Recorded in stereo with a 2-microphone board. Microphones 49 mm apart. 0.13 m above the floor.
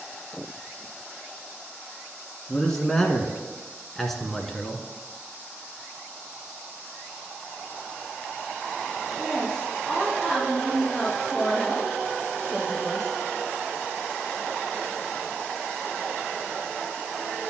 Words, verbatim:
"What is the matter?" asked the Mud Turtle. "Yes, I have enough coil," said the Horse.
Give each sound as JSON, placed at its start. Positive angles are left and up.
{"t": 2.5, "sound": "a man speaking", "side_deg": 15, "distance_m": 1.2}
{"t": 9.2, "sound": "a woman speaking", "side_deg": 0, "distance_m": 3.0}